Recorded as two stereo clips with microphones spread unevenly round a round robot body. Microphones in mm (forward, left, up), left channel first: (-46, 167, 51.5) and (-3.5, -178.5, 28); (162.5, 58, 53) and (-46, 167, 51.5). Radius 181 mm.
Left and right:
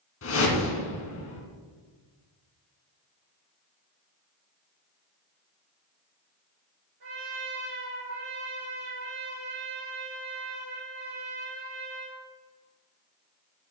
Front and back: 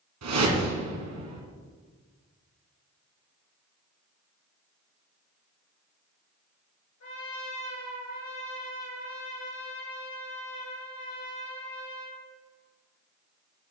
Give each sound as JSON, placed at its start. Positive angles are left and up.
{"t": 0.2, "sound": "a whoosh", "azimuth_deg": 150, "distance_m": 2.5}
{"t": 7.0, "sound": "a trumpet", "azimuth_deg": -50, "distance_m": 5.0}